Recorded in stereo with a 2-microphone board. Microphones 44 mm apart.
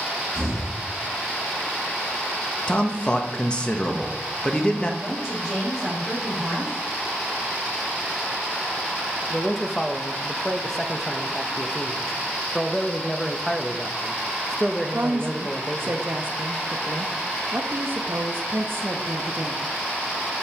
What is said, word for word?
Tom thought considerable, but he did not. Went to James on Britain Path. The winter following, the plague a second time attacked the Athenians, for although it had never entirely left them, still there had been notable abatement. Said Jasper quickly. What do you suppose Prince Snow did again?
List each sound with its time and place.
0.3 s an explosion: 5° left (ahead or behind), 3.5 m
2.7 s a man speaking: 20° left (ahead or behind), 0.8 m
5.0 s a woman speaking: 10° right (ahead or behind), 4 m
9.3 s a man speaking: 5° left (ahead or behind), 0.5 m
14.9 s a woman speaking: 55° right (ahead or behind), 0.6 m